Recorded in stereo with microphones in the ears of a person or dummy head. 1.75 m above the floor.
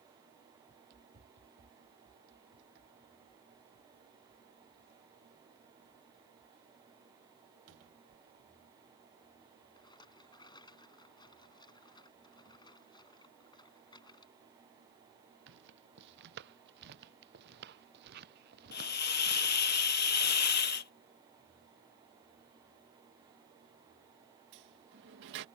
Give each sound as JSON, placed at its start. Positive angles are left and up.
{"t": 0.7, "sound": "running footsteps", "side_deg": -50}
{"t": 7.7, "sound": "a cupboard door", "side_deg": -80}
{"t": 9.8, "sound": "a rattle", "side_deg": 25}
{"t": 15.5, "sound": "footsteps", "side_deg": -65}
{"t": 18.7, "sound": "a hiss", "side_deg": 50}
{"t": 24.5, "sound": "a sliding door", "side_deg": -65}